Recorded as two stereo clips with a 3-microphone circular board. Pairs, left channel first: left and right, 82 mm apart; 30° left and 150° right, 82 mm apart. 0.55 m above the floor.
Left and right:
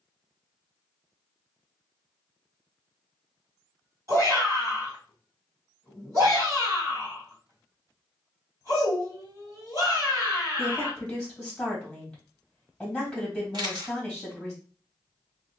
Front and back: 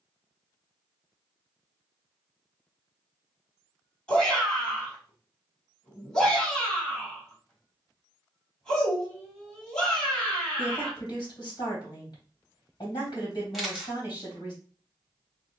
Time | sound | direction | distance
4.1 | a shout | 40° right | 3 m
10.6 | a woman speaking | straight ahead | 2.5 m
13.5 | a camera shutter | 60° right | 1.4 m